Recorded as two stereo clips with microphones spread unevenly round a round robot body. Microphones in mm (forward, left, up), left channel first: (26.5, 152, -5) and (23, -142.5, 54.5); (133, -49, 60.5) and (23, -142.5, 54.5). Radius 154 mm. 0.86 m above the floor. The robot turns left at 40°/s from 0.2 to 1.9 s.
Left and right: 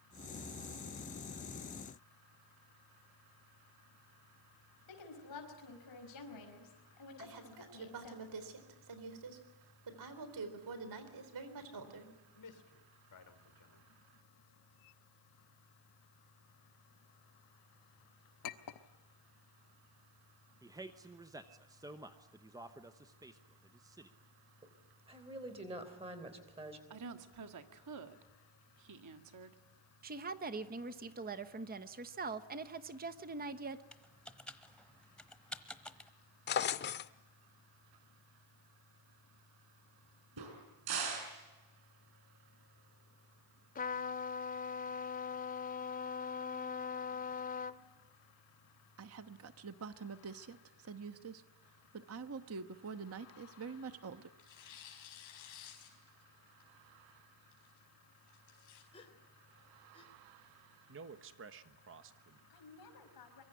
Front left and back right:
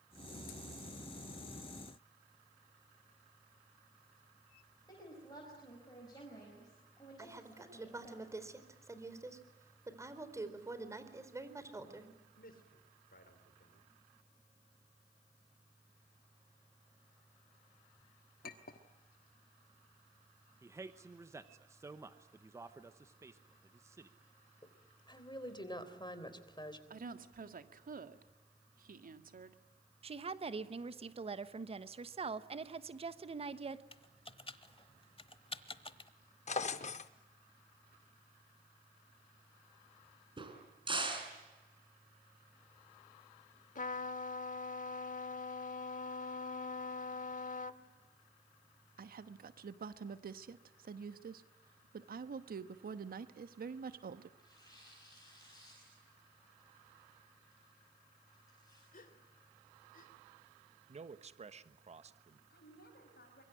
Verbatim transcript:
Pickens loves to encourage young writers, and would I haven't got to the bottom of this yet, said Eustace, but I will do before the knight is very much older. Mystery, cried Uncle John. He hates and resents us so much that he's offered us a spaceport at his city. I really do not find much pleasure. I don't suppose I could, he answered. She had that evening received a letter from Dennis herself, and it had suggested an idea. I haven't got to the bottom of this yet, said Eustace, but I will do before the knight is very much older. No expression crossed the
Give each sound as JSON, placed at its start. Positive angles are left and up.
{"t": 4.9, "sound": "a woman speaking", "azimuth_deg": 115, "distance_m": 5.0}
{"t": 7.2, "sound": "a woman speaking", "azimuth_deg": -70, "distance_m": 4.5}
{"t": 12.3, "sound": "a man speaking", "azimuth_deg": 75, "distance_m": 3.5}
{"t": 18.4, "sound": "a clink", "azimuth_deg": 75, "distance_m": 1.3}
{"t": 20.6, "sound": "a man speaking", "azimuth_deg": 180, "distance_m": 1.0}
{"t": 24.6, "sound": "a woman speaking", "azimuth_deg": -20, "distance_m": 3.5}
{"t": 26.9, "sound": "a woman speaking", "azimuth_deg": -130, "distance_m": 1.9}
{"t": 30.0, "sound": "a woman speaking", "azimuth_deg": -155, "distance_m": 1.2}
{"t": 33.9, "sound": "typing on a keyboard", "azimuth_deg": -5, "distance_m": 1.1}
{"t": 36.5, "sound": "a drawer", "azimuth_deg": 30, "distance_m": 0.6}
{"t": 40.4, "sound": "a crack", "azimuth_deg": -85, "distance_m": 6.0}
{"t": 43.8, "sound": "a trumpet", "azimuth_deg": 20, "distance_m": 0.9}
{"t": 49.0, "sound": "a woman speaking", "azimuth_deg": -140, "distance_m": 0.9}
{"t": 54.4, "sound": "tearing paper", "azimuth_deg": 115, "distance_m": 5.0}
{"t": 58.9, "sound": "a gasp", "azimuth_deg": 20, "distance_m": 3.0}
{"t": 60.9, "sound": "a man speaking", "azimuth_deg": -140, "distance_m": 1.3}
{"t": 62.5, "sound": "a woman speaking", "azimuth_deg": 80, "distance_m": 5.0}